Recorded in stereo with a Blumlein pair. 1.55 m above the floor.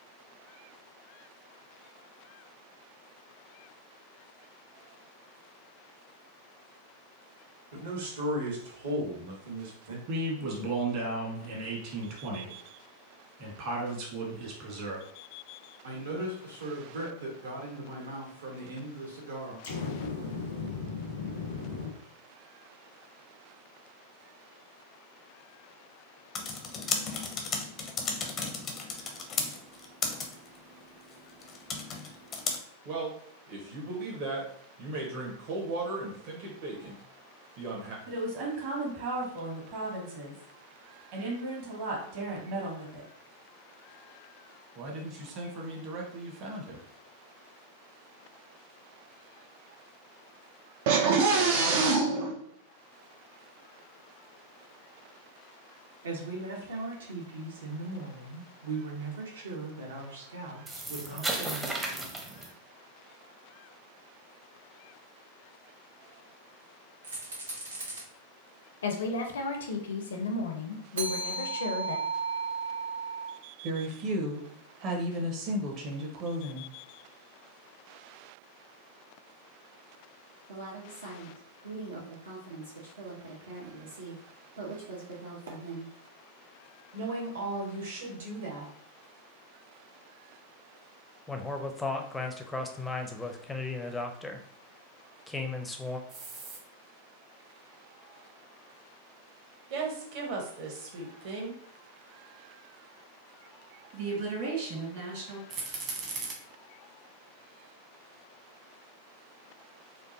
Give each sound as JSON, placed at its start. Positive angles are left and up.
{"t": 7.7, "sound": "a man speaking", "azimuth_deg": -60, "distance_m": 1.4}
{"t": 10.1, "sound": "a man speaking", "azimuth_deg": -45, "distance_m": 1.5}
{"t": 15.8, "sound": "a man speaking", "azimuth_deg": -70, "distance_m": 1.6}
{"t": 19.6, "sound": "an explosion", "azimuth_deg": 60, "distance_m": 1.0}
{"t": 26.4, "sound": "typing on a keyboard", "azimuth_deg": 30, "distance_m": 0.7}
{"t": 32.9, "sound": "a man speaking", "azimuth_deg": -45, "distance_m": 1.1}
{"t": 38.1, "sound": "a woman speaking", "azimuth_deg": -50, "distance_m": 1.6}
{"t": 44.8, "sound": "a man speaking", "azimuth_deg": -35, "distance_m": 1.2}
{"t": 50.9, "sound": "a scream", "azimuth_deg": -50, "distance_m": 0.6}
{"t": 56.0, "sound": "a woman speaking", "azimuth_deg": -65, "distance_m": 1.1}
{"t": 60.7, "sound": "an explosion", "azimuth_deg": -10, "distance_m": 0.8}
{"t": 67.0, "sound": "a rattle", "azimuth_deg": -70, "distance_m": 1.4}
{"t": 68.8, "sound": "a woman speaking", "azimuth_deg": 65, "distance_m": 0.8}
{"t": 71.0, "sound": "a bell", "azimuth_deg": -65, "distance_m": 0.7}
{"t": 73.6, "sound": "a woman speaking", "azimuth_deg": -40, "distance_m": 1.0}
{"t": 80.5, "sound": "a woman speaking", "azimuth_deg": -70, "distance_m": 0.9}
{"t": 85.5, "sound": "a splash", "azimuth_deg": -65, "distance_m": 0.9}
{"t": 86.9, "sound": "a woman speaking", "azimuth_deg": -60, "distance_m": 1.6}
{"t": 91.3, "sound": "a man speaking", "azimuth_deg": 10, "distance_m": 0.6}
{"t": 96.1, "sound": "a hiss", "azimuth_deg": -35, "distance_m": 1.0}
{"t": 99.7, "sound": "a woman speaking", "azimuth_deg": -45, "distance_m": 1.2}
{"t": 103.9, "sound": "a woman speaking", "azimuth_deg": -50, "distance_m": 1.9}
{"t": 105.5, "sound": "a rattle", "azimuth_deg": -30, "distance_m": 1.1}